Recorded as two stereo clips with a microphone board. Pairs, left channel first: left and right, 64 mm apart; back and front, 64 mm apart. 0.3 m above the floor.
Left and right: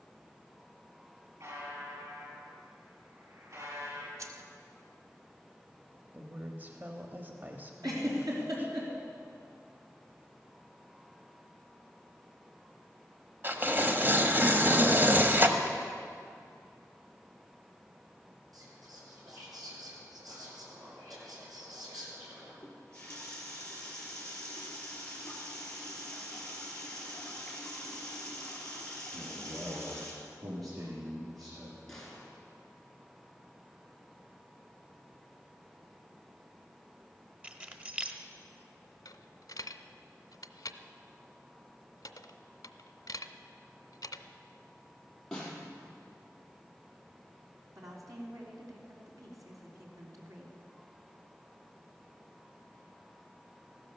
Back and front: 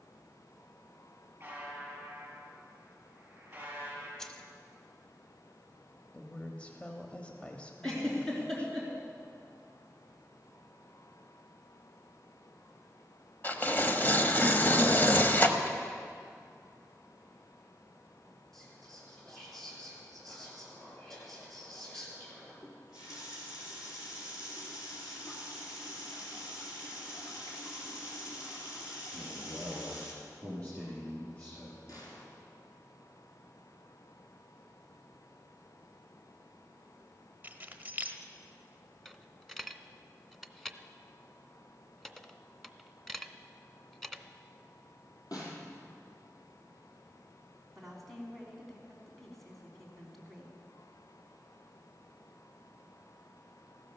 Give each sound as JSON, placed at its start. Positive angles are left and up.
{"t": 1.4, "sound": "a buzzer", "azimuth_deg": -65, "distance_m": 7.5}
{"t": 4.2, "sound": "keys jangling", "azimuth_deg": -100, "distance_m": 1.1}
{"t": 6.1, "sound": "a woman speaking", "azimuth_deg": -125, "distance_m": 1.1}
{"t": 7.8, "sound": "a giggle", "azimuth_deg": -100, "distance_m": 3.5}
{"t": 13.4, "sound": "tearing paper", "azimuth_deg": -135, "distance_m": 1.1}
{"t": 18.5, "sound": "whispering", "azimuth_deg": -100, "distance_m": 6.5}
{"t": 22.6, "sound": "a running tap", "azimuth_deg": 160, "distance_m": 4.0}
{"t": 29.1, "sound": "a man speaking", "azimuth_deg": -110, "distance_m": 6.0}
{"t": 31.9, "sound": "a gunshot", "azimuth_deg": 175, "distance_m": 3.5}
{"t": 37.4, "sound": "keys jangling", "azimuth_deg": -40, "distance_m": 0.9}
{"t": 39.0, "sound": "a dropped coin", "azimuth_deg": 95, "distance_m": 0.7}
{"t": 45.3, "sound": "a snare drum", "azimuth_deg": 170, "distance_m": 5.5}
{"t": 47.8, "sound": "a woman speaking", "azimuth_deg": -90, "distance_m": 3.0}